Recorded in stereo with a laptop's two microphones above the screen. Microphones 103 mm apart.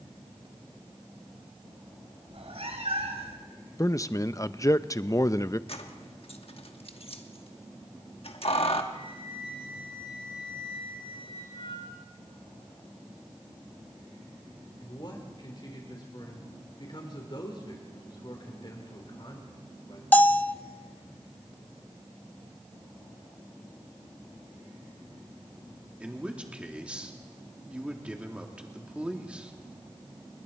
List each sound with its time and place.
2.3 s a cat meowing: 75° right (ahead or behind), 2.5 m
3.8 s a man speaking: 30° left (ahead or behind), 0.6 m
5.7 s keys jangling: 65° left (ahead or behind), 1.1 m
8.9 s a flute: 60° left (ahead or behind), 10 m
14.8 s a man speaking: 45° left (ahead or behind), 3.5 m
20.1 s a bell: 15° left (ahead or behind), 0.6 m
26.0 s a man speaking: 10° right (ahead or behind), 2.5 m